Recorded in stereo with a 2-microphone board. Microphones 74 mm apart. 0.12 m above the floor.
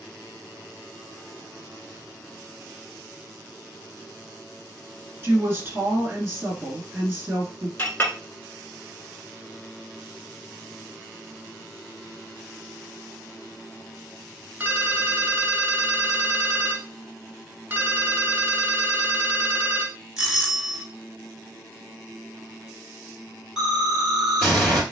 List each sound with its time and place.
5.2 s a woman speaking: 35° right (ahead or behind), 1.7 m
7.8 s a clink: 30° left (ahead or behind), 1.0 m
14.6 s a ringtone: 25° right (ahead or behind), 1.2 m
20.2 s a doorbell: 10° right (ahead or behind), 1.9 m
23.6 s an explosion: centre (ahead or behind), 2.5 m